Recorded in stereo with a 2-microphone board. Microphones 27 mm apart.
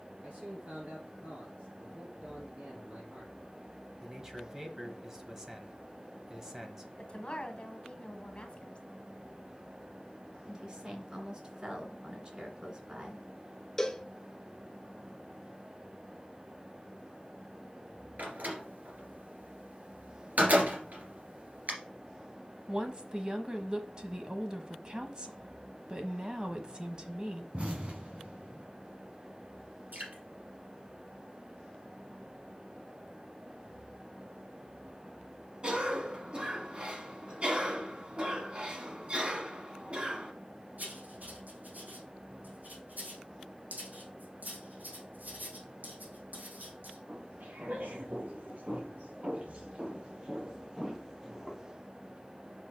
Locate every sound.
0.2 s a man speaking: 60° right (ahead or behind), 3.5 m
4.0 s a man speaking: 20° right (ahead or behind), 1.1 m
7.0 s a woman speaking: 40° left (ahead or behind), 1.5 m
10.5 s a woman speaking: 35° right (ahead or behind), 2.5 m
13.8 s a cowbell: 15° left (ahead or behind), 0.8 m
18.2 s a door slam: 75° right (ahead or behind), 2.5 m
22.7 s a woman speaking: 35° right (ahead or behind), 1.2 m
27.5 s an explosion: 50° right (ahead or behind), 2.5 m
29.9 s dripping: 75° right (ahead or behind), 4.5 m
35.6 s a cough: 40° right (ahead or behind), 1.7 m
40.8 s writing: 75° right (ahead or behind), 2.5 m
47.1 s footsteps: 80° right, 2.5 m; by 51.8 s 15° right (ahead or behind), 2.5 m